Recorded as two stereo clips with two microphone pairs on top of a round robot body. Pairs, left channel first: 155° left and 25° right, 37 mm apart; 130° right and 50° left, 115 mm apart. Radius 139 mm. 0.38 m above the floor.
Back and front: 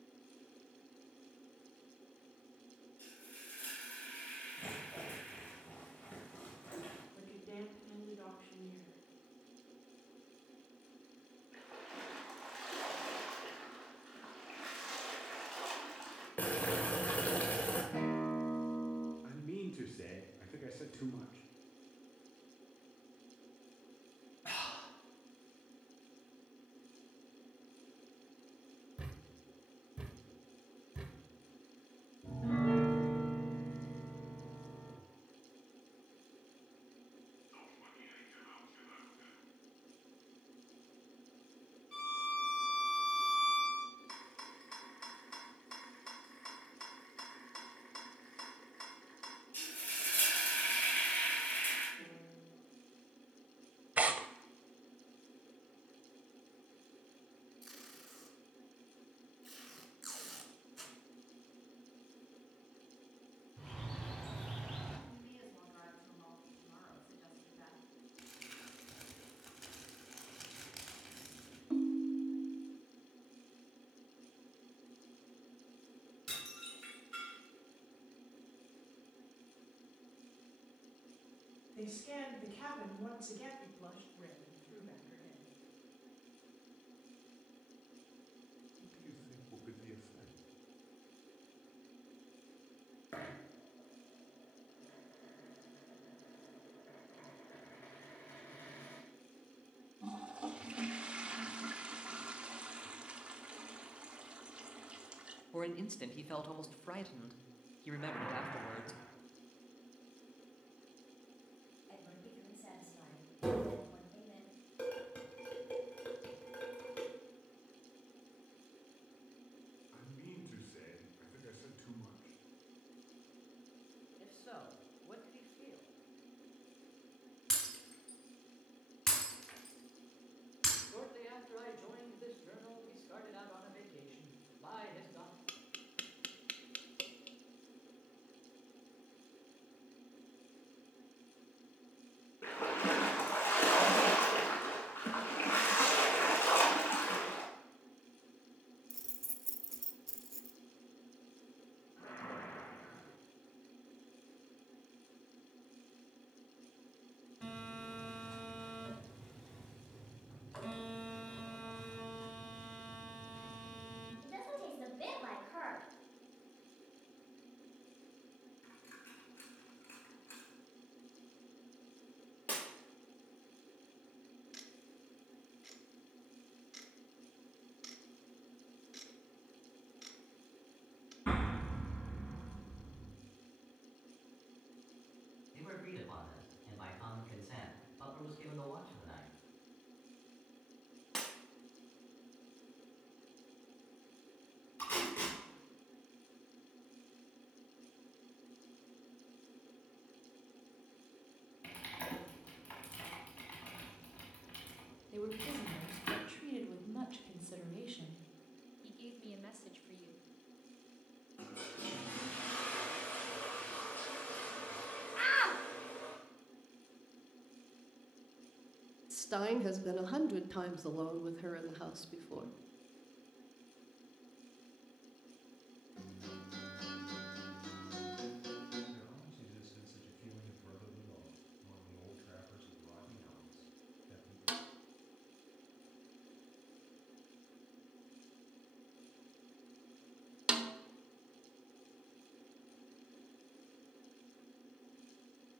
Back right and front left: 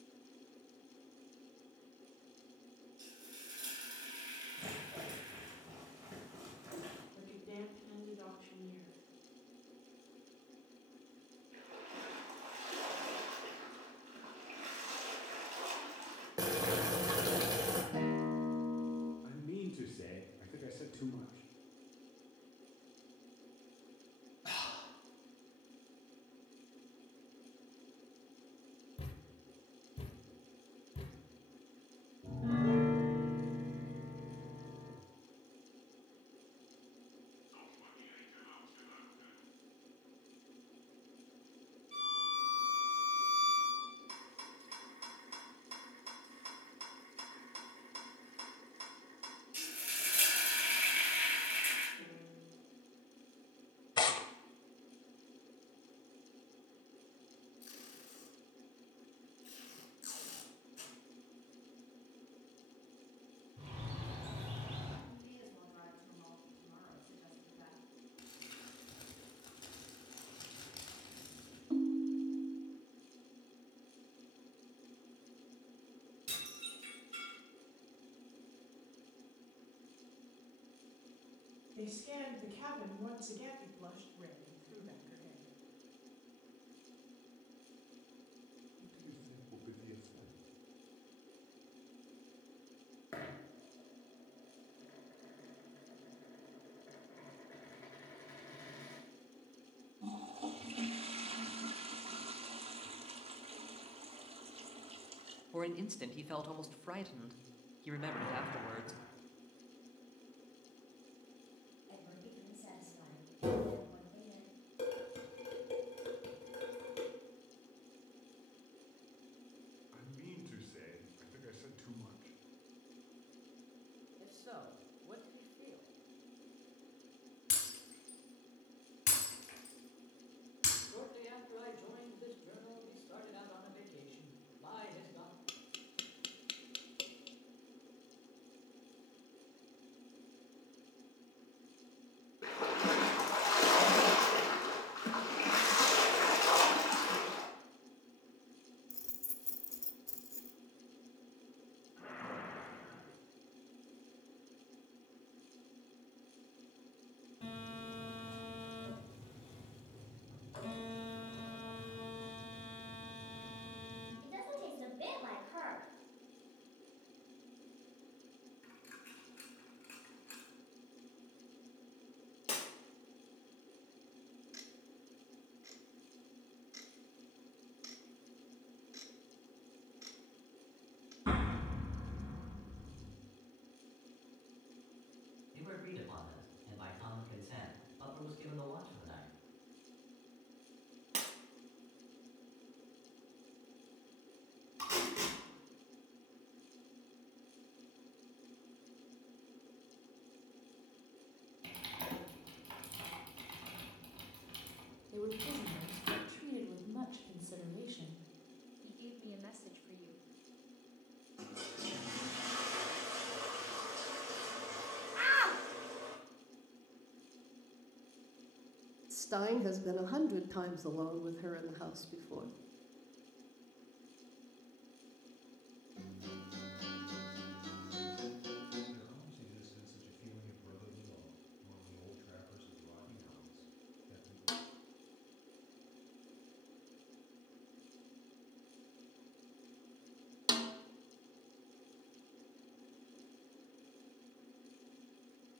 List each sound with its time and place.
3.0 s frying: 105° left, 1.7 m
4.6 s a rattle: 110° left, 3 m
7.2 s a woman speaking: 165° right, 1.7 m
11.5 s a splash: 65° left, 1.9 m
16.4 s boiling: 110° left, 1.3 m
17.9 s a guitar: 100° left, 2 m
19.2 s a man speaking: 140° right, 1.1 m
24.4 s breathing: 175° left, 3.5 m
29.0 s a thud: 95° right, 0.7 m
32.2 s a piano: 110° left, 3 m
37.5 s whispering: 175° right, 4 m
41.9 s a violin: 65° left, 2.5 m
44.1 s a rattle: 80° left, 1.3 m
49.5 s frying: 125° left, 2.5 m
52.0 s a piano: 165° right, 4 m
54.0 s tearing paper: 75° right, 0.7 m
57.6 s tape being pulled: 120° right, 1.3 m
63.6 s a bird: 55° left, 3.5 m
65.1 s a woman speaking: 175° right, 4 m
68.2 s crumpling: 110° right, 1.5 m
71.7 s a ringtone: 25° left, 0.6 m
76.3 s dishes clattering: 65° left, 4 m
81.8 s a woman speaking: 75° left, 3.5 m
83.6 s a woman speaking: 115° left, 2 m
88.8 s a man speaking: 60° left, 1.3 m
93.1 s a dropped coin: 160° left, 1.8 m
100.0 s a toilet flushing: 25° left, 0.6 m
105.5 s a man speaking: 120° left, 0.8 m
107.9 s a whoosh: 175° right, 2.5 m
111.9 s a woman speaking: 160° right, 4 m
113.4 s tapping: 65° left, 2.5 m
114.8 s dishes clattering: 155° right, 2 m
119.9 s a man speaking: 130° left, 1.6 m
124.2 s a man speaking: 100° left, 1.2 m
127.5 s breaking glass: 130° right, 3 m
130.9 s a man speaking: 145° right, 2.5 m
135.5 s tapping: 155° right, 0.7 m
142.4 s a splash: 170° left, 1.3 m
148.9 s keys jangling: 115° right, 0.7 m
152.0 s a whoosh: 155° left, 1.0 m
157.4 s a phone buzzing: 125° right, 2.5 m
164.2 s a woman speaking: 75° left, 3 m
168.6 s a dropped coin: 155° left, 0.9 m
172.5 s breaking glass: 165° right, 2.5 m
174.5 s ticking: 35° left, 1.1 m
181.3 s an explosion: 110° left, 2.5 m
185.5 s a man speaking: 85° left, 4.5 m
191.1 s breaking glass: 75° left, 0.6 m
194.8 s tape being pulled: 115° left, 3 m
201.6 s typing on a keyboard: 100° left, 1.1 m
205.1 s a woman speaking: 15° left, 1.2 m
208.8 s a woman speaking: 70° left, 1.0 m
211.4 s a toilet flushing: 115° left, 1.4 m
215.2 s a shout: 105° left, 1.1 m
219.1 s a woman speaking: 15° left, 0.8 m
226.0 s a guitar: 75° left, 2.5 m
228.9 s a man speaking: 145° right, 3.5 m
234.5 s a snare drum: 70° right, 0.7 m
240.5 s a snare drum: 15° left, 0.9 m